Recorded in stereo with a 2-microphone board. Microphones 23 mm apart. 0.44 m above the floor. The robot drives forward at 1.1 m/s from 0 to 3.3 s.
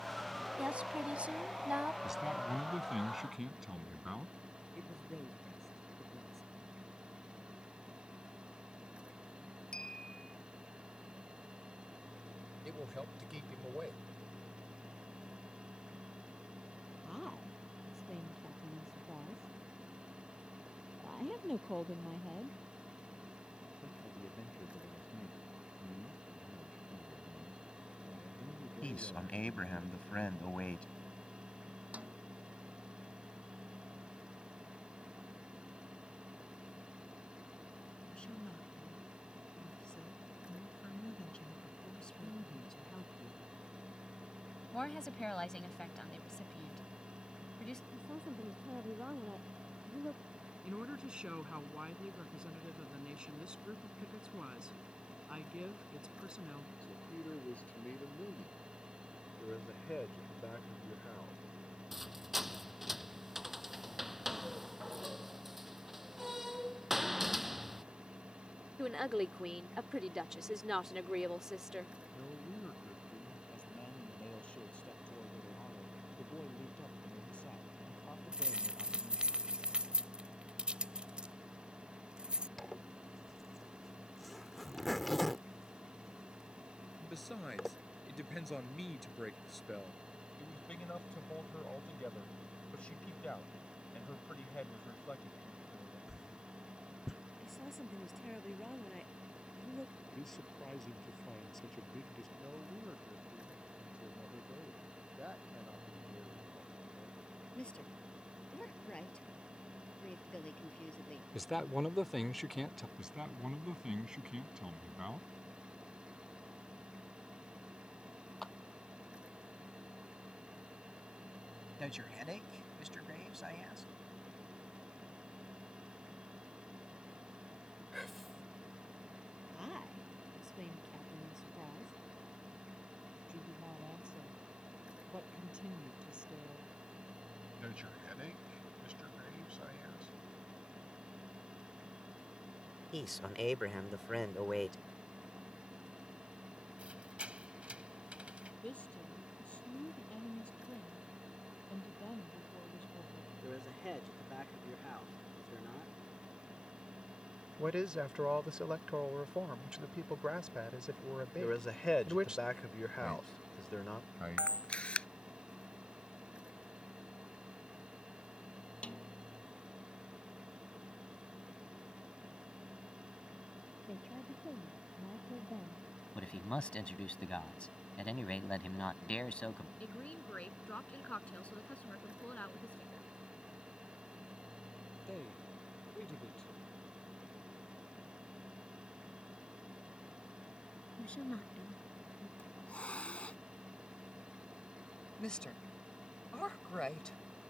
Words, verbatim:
Yes, pretty soon. Now? Is that one of the things you can't tell me about? It was raised best. It was. It will help to keep him away. Hi, exclaimed Captain in surprise. I have no cold in my head. Think of the adventures of last night. Peace on Abraham the friend await. Shall not be, so no firmer than Jennifer Force will be to help you. War has a paralyzing effect on the recipient. Produce. I saw something terribly wrong with it. You look. In order to show how widely representative of the nation this group of pickets was, I give its personnel. So Peter was to meet a million. They're in the hedge at the back of your house. To an ugly queen, a pretty duchess is not an agreeable sister. No, we were good queen. As the man in the mail shirt stepped toward Little Hollow, the boy leaped up from where he sat and caught the bayonet on the knee. Besides, it depends on me to break the spell. It was big enough to hold her all together, but she peeked out, and her pretty head was reflected. I saw something was terribly wrong when I looked. It is surprising to find such a big dis- No, we were drifting into another day. That cannot be here. Mister, you're right, breathed Billy confusedly. Is that one of the things you can't tell? Is that one of the things you can't tell me about? Does your headache, Mister Graves? I asked. Hi, exclaimed Captain in surprise. She did not answer, but continued to stare. Does your headache, Mister Graves? I asked. Peace on Abraham the friend await. This time, slew the enemy's plane. And then before it was over. There is a hedge at the back of your house, is there not? What is, after all, this electoral reform, which the people grasp at as if it were a bait? There is a hedge at the back of your house, is there not? Right. They tried to kill me, and I killed them. But if he must introduce the gods, at any rate, let him not dare soak a... A green grape dropped in a cocktail so the customer could pull it out with his finger. Hey, wait a bit. You shall not be. Mister Arkwright.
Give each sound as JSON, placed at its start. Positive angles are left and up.
{"t": 0.6, "sound": "a woman speaking", "side_deg": -55}
{"t": 2.0, "sound": "a man speaking", "side_deg": -20}
{"t": 4.8, "sound": "a man speaking", "side_deg": 15}
{"t": 9.7, "sound": "a clink", "side_deg": 40}
{"t": 12.7, "sound": "a man speaking", "side_deg": -15}
{"t": 17.0, "sound": "a woman speaking", "side_deg": -5}
{"t": 23.8, "sound": "a man speaking", "side_deg": 70}
{"t": 28.8, "sound": "a man speaking", "side_deg": 60}
{"t": 31.9, "sound": "a snare drum", "side_deg": -90}
{"t": 38.0, "sound": "a woman speaking", "side_deg": 40}
{"t": 42.0, "sound": "a woman speaking", "side_deg": 25}
{"t": 44.7, "sound": "a woman speaking", "side_deg": 30}
{"t": 47.9, "sound": "a woman speaking", "side_deg": -45}
{"t": 50.6, "sound": "a woman speaking", "side_deg": -45}
{"t": 56.8, "sound": "a man speaking", "side_deg": 75}
{"t": 59.4, "sound": "a man speaking", "side_deg": 45}
{"t": 61.9, "sound": "a squeak", "side_deg": -10}
{"t": 68.8, "sound": "a woman speaking", "side_deg": -25}
{"t": 72.1, "sound": "a man speaking", "side_deg": 60}
{"t": 73.5, "sound": "a man speaking", "side_deg": 65}
{"t": 78.3, "sound": "keys jangling", "side_deg": -50}
{"t": 82.6, "sound": "a zipper", "side_deg": 0}
{"t": 87.0, "sound": "a man speaking", "side_deg": 0}
{"t": 90.4, "sound": "a man speaking", "side_deg": 60}
{"t": 96.1, "sound": "a whoosh", "side_deg": -20}
{"t": 97.4, "sound": "a woman speaking", "side_deg": 5}
{"t": 100.1, "sound": "a man speaking", "side_deg": 15}
{"t": 102.4, "sound": "a man speaking", "side_deg": -55}
{"t": 107.5, "sound": "a woman speaking", "side_deg": 50}
{"t": 111.3, "sound": "a man speaking", "side_deg": -5}
{"t": 113.0, "sound": "a man speaking", "side_deg": -30}
{"t": 118.4, "sound": "a clap", "side_deg": 5}
{"t": 121.8, "sound": "a man speaking", "side_deg": -15}
{"t": 127.9, "sound": "whispering", "side_deg": 0}
{"t": 129.5, "sound": "a woman speaking", "side_deg": -25}
{"t": 133.3, "sound": "a woman speaking", "side_deg": -50}
{"t": 137.6, "sound": "a man speaking", "side_deg": -50}
{"t": 142.9, "sound": "a man speaking", "side_deg": -5}
{"t": 146.8, "sound": "a squeak", "side_deg": -75}
{"t": 148.6, "sound": "a woman speaking", "side_deg": 60}
{"t": 153.4, "sound": "a man speaking", "side_deg": -10}
{"t": 157.6, "sound": "a man speaking", "side_deg": -40}
{"t": 161.4, "sound": "a man speaking", "side_deg": 30}
{"t": 163.0, "sound": "a man speaking", "side_deg": -40}
{"t": 164.4, "sound": "a camera shutter", "side_deg": 60}
{"t": 168.8, "sound": "a snare drum", "side_deg": 65}
{"t": 173.9, "sound": "a woman speaking", "side_deg": 15}
{"t": 176.2, "sound": "a man speaking", "side_deg": 60}
{"t": 179.8, "sound": "a woman speaking", "side_deg": 75}
{"t": 185.1, "sound": "a man speaking", "side_deg": 30}
{"t": 191.0, "sound": "a woman speaking", "side_deg": 60}
{"t": 192.4, "sound": "a hiss", "side_deg": 75}
{"t": 195.2, "sound": "a woman speaking", "side_deg": 35}